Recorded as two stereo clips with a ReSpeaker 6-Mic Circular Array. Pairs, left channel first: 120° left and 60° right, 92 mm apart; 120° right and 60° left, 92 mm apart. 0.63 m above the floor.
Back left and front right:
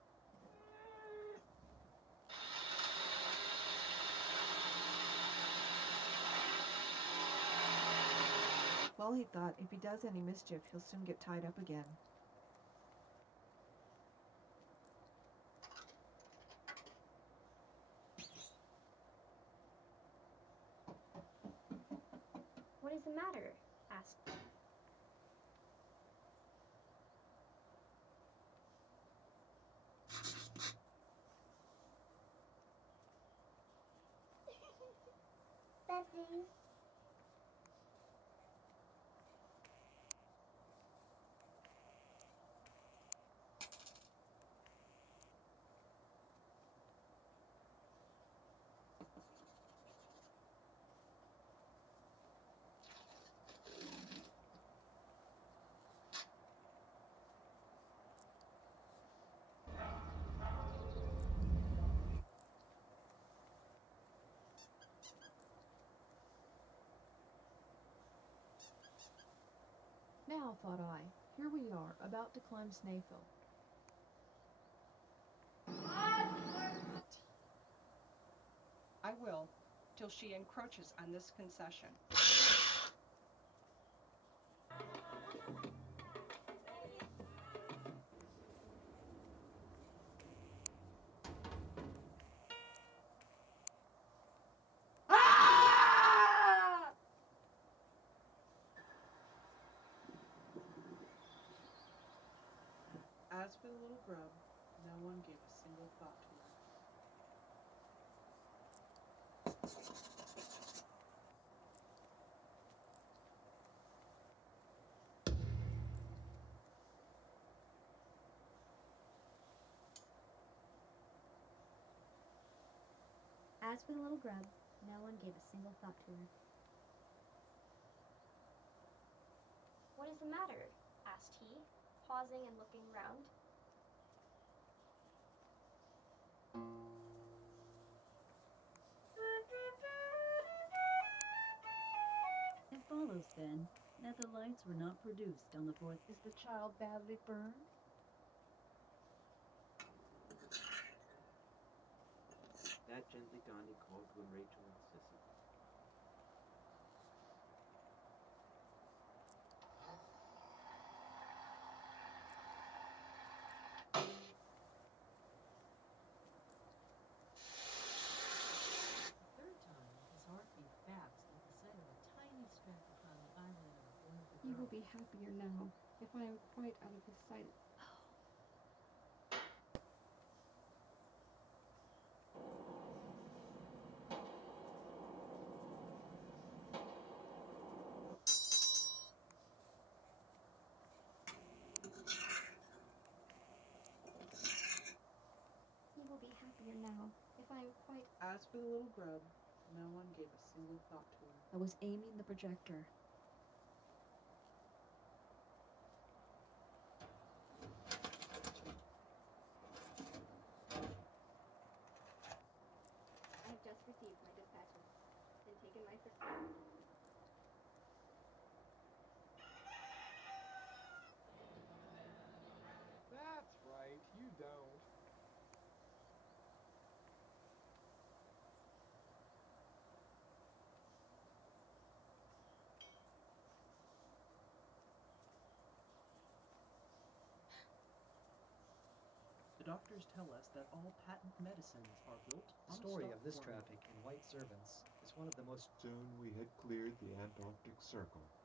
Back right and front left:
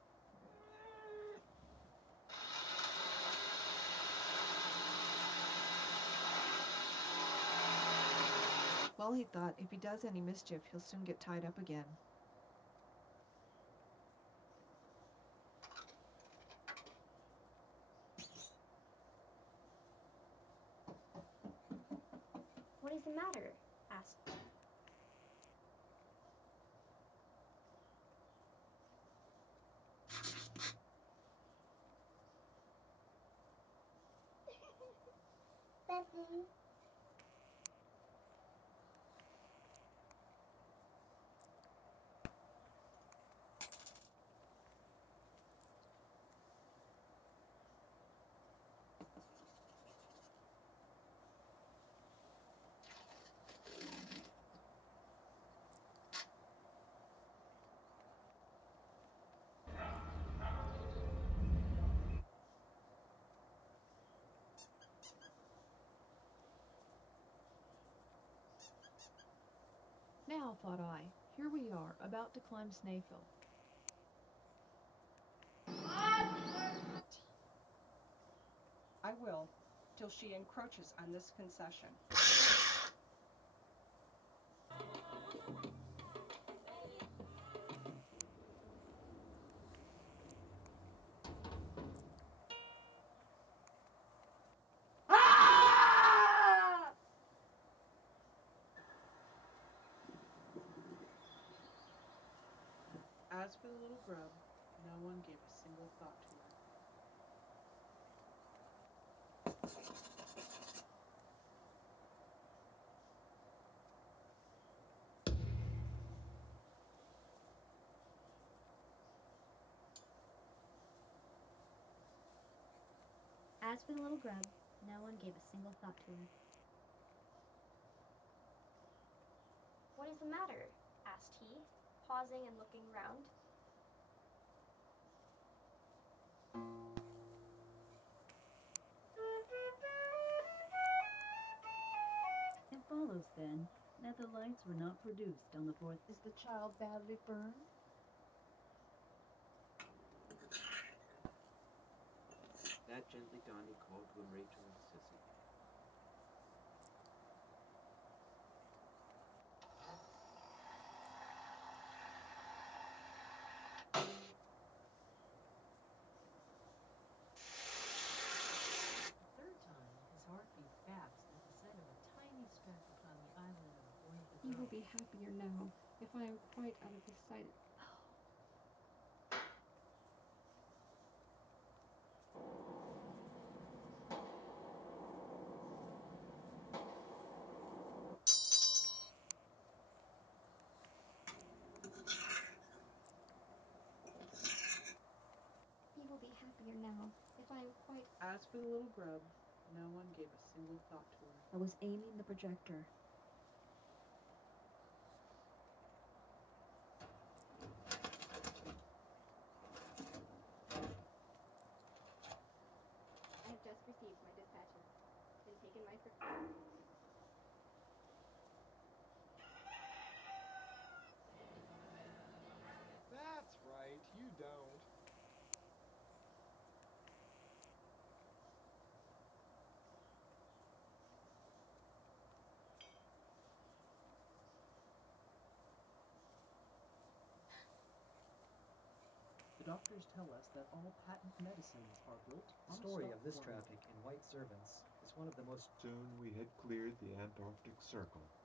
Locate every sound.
0.3 s a cat meowing: 15° left, 0.5 m; by 2.2 s 10° right, 1.4 m
2.3 s sawing: 70° right, 1.1 m
9.0 s a woman speaking: 30° right, 0.6 m
15.6 s a dropped coin: 10° right, 2 m
18.2 s a clunk: 10° left, 0.8 m
20.9 s running footsteps: 15° left, 1.2 m; by 22.7 s 10° right, 2 m
22.8 s a woman speaking: 90° right, 0.9 m
24.3 s a gunshot: 85° right, 1.2 m
30.1 s writing: 45° right, 1.2 m
34.5 s a giggle: 45° right, 1.4 m
35.9 s a child speaking: 10° left, 0.8 m
42.6 s a dropped coin: 50° right, 2.0 m
49.0 s writing: 35° right, 1.3 m
52.8 s tape being pulled: 35° right, 1.2 m
59.7 s a dog barking: 15° right, 0.9 m
64.6 s a squeak: 70° right, 0.9 m
70.3 s a woman speaking: 40° right, 0.7 m
75.7 s a shout: 135° left, 0.6 m
77.1 s whispering: 100° right, 0.7 m
79.0 s a woman speaking: 155° right, 1.0 m
82.1 s a drill: 115° left, 0.5 m
84.7 s singing: 50° left, 0.7 m
88.1 s a sliding door: 150° right, 0.6 m
92.5 s a guitar: 45° left, 0.7 m
95.1 s a scream: 65° left, 1.0 m
98.8 s a bird: 70° right, 1.6 m
103.3 s a woman speaking: 15° right, 1.5 m
109.5 s writing: 10° right, 0.9 m
115.3 s a thud: 95° right, 0.6 m
120.0 s cutlery clinking: 35° left, 0.7 m
123.6 s a woman speaking: 50° right, 0.6 m
130.0 s a woman speaking: 45° right, 1.9 m
136.5 s a guitar: 45° right, 2.0 m
139.2 s a flute: 10° right, 2 m
142.7 s a woman speaking: 145° right, 0.5 m
146.1 s a woman speaking: 120° right, 1.2 m
149.8 s cutlery clinking: 5° right, 0.7 m
152.9 s a man speaking: 145° left, 0.6 m
159.6 s a blender: 30° right, 1.9 m
163.9 s a snare drum: 30° right, 1.7 m
167.4 s frying: 30° right, 0.9 m
169.2 s a woman speaking: 45° right, 2 m
174.4 s a woman speaking: 165° left, 0.5 m
177.8 s whispering: 45° left, 0.5 m
179.3 s a clap: 55° right, 1.5 m
182.3 s a gunshot: 60° right, 1.3 m
188.3 s a bell: 85° left, 0.7 m
191.3 s cutlery clinking: straight ahead, 1.4 m
196.0 s a woman speaking: 100° right, 1.2 m
198.2 s a woman speaking: 115° left, 1.2 m
201.5 s a woman speaking: 40° left, 0.8 m
207.0 s a cupboard door: 55° right, 1.5 m
211.9 s tearing paper: 60° left, 0.8 m
213.4 s a woman speaking: straight ahead, 1.1 m
216.2 s a clunk: 5° right, 1.8 m
219.4 s a bird: 35° left, 1.2 m
221.2 s a microwave: 25° right, 1.7 m
223.1 s a woman speaking: 165° left, 0.6 m
232.8 s a clink: 15° right, 0.9 m
237.5 s a gasp: 50° right, 2 m
239.6 s a woman speaking: 150° right, 1.2 m
242.7 s a man speaking: 165° right, 0.7 m
245.8 s a man speaking: 100° left, 0.7 m